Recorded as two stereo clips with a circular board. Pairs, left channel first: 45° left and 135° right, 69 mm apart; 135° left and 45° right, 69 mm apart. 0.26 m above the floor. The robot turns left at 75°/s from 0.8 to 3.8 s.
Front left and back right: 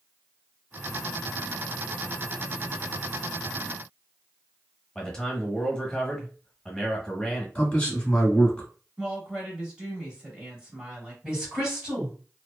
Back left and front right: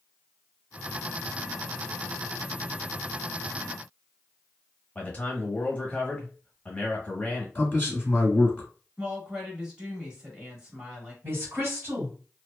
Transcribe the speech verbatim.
By the time the world recovered, America ran. Compass of my work. Small credit is due me, said Anne, smiling. Miss Crystal,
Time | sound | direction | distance
5.0 | a man speaking | 110° left | 0.9 m
7.5 | a man speaking | 105° left | 1.0 m
9.0 | a woman speaking | 90° right | 1.1 m
11.2 | a woman speaking | 70° right | 1.9 m